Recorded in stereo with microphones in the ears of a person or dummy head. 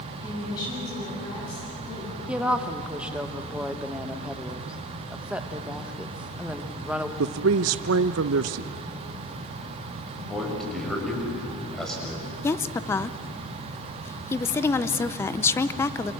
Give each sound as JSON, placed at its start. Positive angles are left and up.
{"t": 0.2, "sound": "a woman speaking", "side_deg": 25, "distance_m": 9.5}
{"t": 2.3, "sound": "a woman speaking", "side_deg": -10, "distance_m": 1.2}
{"t": 7.2, "sound": "a man speaking", "side_deg": -85, "distance_m": 0.6}
{"t": 10.1, "sound": "a man speaking", "side_deg": 0, "distance_m": 5.5}
{"t": 12.4, "sound": "a woman speaking", "side_deg": 15, "distance_m": 0.7}